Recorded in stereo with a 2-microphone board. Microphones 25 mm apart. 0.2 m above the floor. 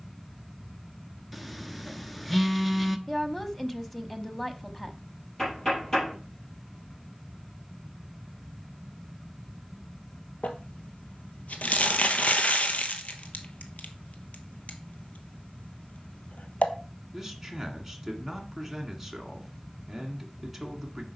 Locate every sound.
1.3 s a phone buzzing: 5° left (ahead or behind), 0.6 m
3.1 s a woman speaking: 10° left (ahead or behind), 1.0 m
5.4 s knocking: 20° left (ahead or behind), 5.5 m
10.4 s crumpling: 75° left (ahead or behind), 1.3 m
17.1 s a man speaking: 10° right (ahead or behind), 2 m